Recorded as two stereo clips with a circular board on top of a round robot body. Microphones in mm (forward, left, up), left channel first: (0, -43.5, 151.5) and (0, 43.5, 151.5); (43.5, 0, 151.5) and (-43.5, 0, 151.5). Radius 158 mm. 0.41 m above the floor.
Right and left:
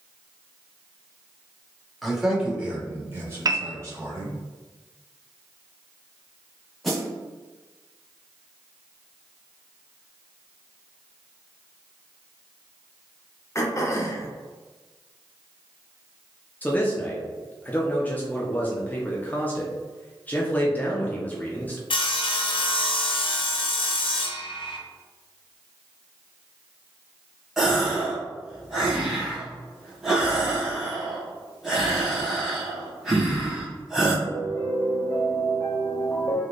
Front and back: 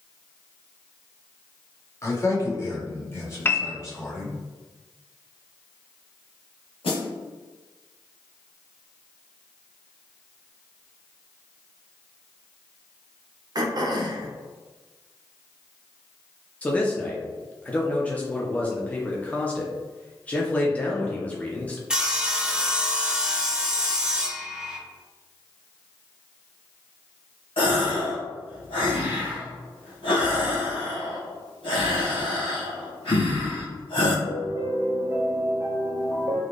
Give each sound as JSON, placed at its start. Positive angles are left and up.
{"t": 2.0, "sound": "a man speaking", "azimuth_deg": -5, "distance_m": 1.7}
{"t": 3.5, "sound": "a piano", "azimuth_deg": 60, "distance_m": 0.6}
{"t": 6.8, "sound": "a snare drum", "azimuth_deg": -5, "distance_m": 1.0}
{"t": 13.6, "sound": "throat clearing", "azimuth_deg": -145, "distance_m": 0.8}
{"t": 16.6, "sound": "a man speaking", "azimuth_deg": -50, "distance_m": 0.8}
{"t": 21.9, "sound": "sawing", "azimuth_deg": -100, "distance_m": 0.6}
{"t": 27.6, "sound": "a gasp", "azimuth_deg": 5, "distance_m": 1.5}
{"t": 34.2, "sound": "a piano", "azimuth_deg": -140, "distance_m": 1.0}